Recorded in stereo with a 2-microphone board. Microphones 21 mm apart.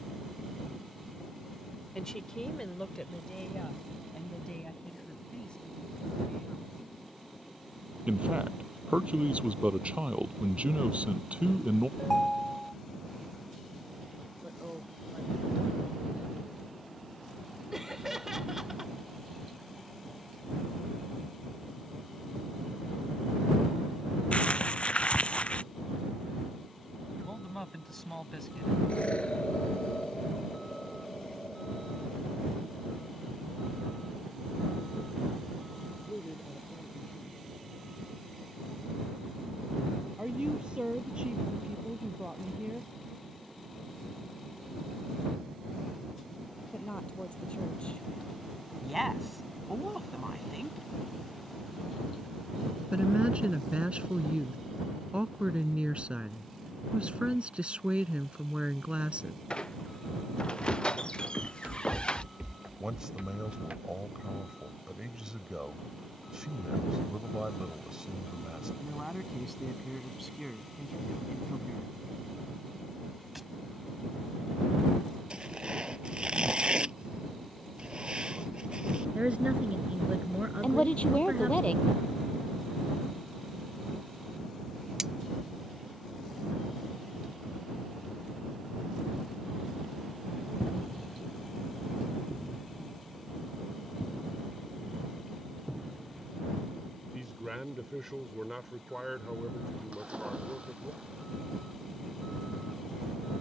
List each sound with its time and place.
1.9 s a woman speaking: 20° left (ahead or behind); by 6.7 s 45° left (ahead or behind)
8.1 s a man speaking: 80° right
12.0 s a ringtone: 25° left (ahead or behind)
14.4 s a woman speaking: 85° right
17.7 s laughter: 20° right (ahead or behind)
24.3 s crumpling: 75° left (ahead or behind)
27.2 s a man speaking: 15° left (ahead or behind)
28.9 s an explosion: 75° left (ahead or behind)
35.9 s a man speaking: 65° left (ahead or behind)
40.2 s a woman speaking: 50° right (ahead or behind)
46.7 s a woman speaking: 55° left (ahead or behind)
48.8 s a woman speaking: 5° right (ahead or behind)
52.9 s a woman speaking: 65° right (ahead or behind)
59.5 s a squeak: 50° left (ahead or behind)
61.4 s running footsteps: 80° right; by 63.8 s 90° right
62.8 s a man speaking: 30° right (ahead or behind)
68.8 s a man speaking: centre (ahead or behind)
73.3 s tapping: 10° right (ahead or behind)
75.3 s tearing paper: 55° right (ahead or behind)
79.2 s a woman speaking: 75° right (ahead or behind)
80.6 s a woman speaking: 80° left
85.0 s cutlery clinking: 20° right (ahead or behind)
90.6 s footsteps: 15° left (ahead or behind); by 97.0 s 5° left (ahead or behind)
97.1 s a man speaking: 20° right (ahead or behind)
99.9 s a splash: 85° right